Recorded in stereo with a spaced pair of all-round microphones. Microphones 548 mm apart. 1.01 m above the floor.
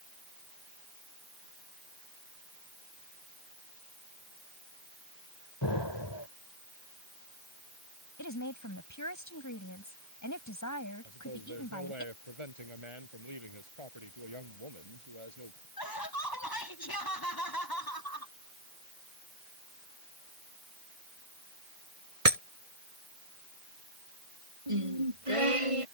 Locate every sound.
5.6 s an explosion: 45° left (ahead or behind)
8.2 s a woman speaking: 30° left (ahead or behind)
11.1 s a man speaking: 55° right (ahead or behind)
15.8 s laughter: 40° left (ahead or behind)
22.2 s breaking glass: 90° right
24.7 s singing: 65° right (ahead or behind)